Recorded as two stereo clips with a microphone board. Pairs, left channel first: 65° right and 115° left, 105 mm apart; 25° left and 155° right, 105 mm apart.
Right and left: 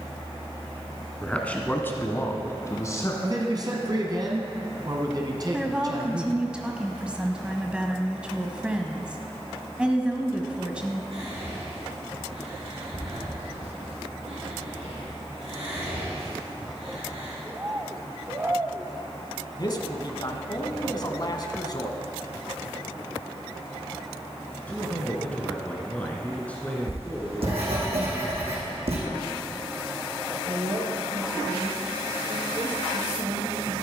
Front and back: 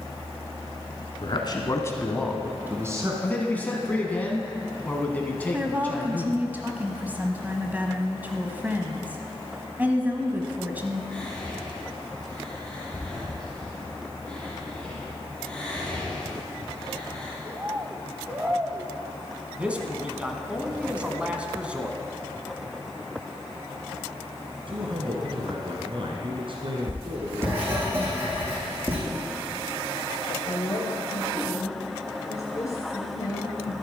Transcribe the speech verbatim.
Perhaps she wants to belong to the set. Are they to be set free again? Or would they be taken? We've all continued talking for some time about our mutual friends and his own good fortune. This will be done only as a last resort.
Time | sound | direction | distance
1.2 | a man speaking | 10° left | 2 m
3.2 | a man speaking | 90° left | 2 m
5.5 | a woman speaking | 170° left | 1.0 m
11.1 | whispering | 105° left | 3 m
17.4 | a bird | 155° left | 0.7 m
19.6 | a man speaking | 85° right | 1.3 m
24.7 | a man speaking | 140° right | 2.0 m
26.9 | writing | 135° left | 5 m
30.5 | a woman speaking | 80° left | 4 m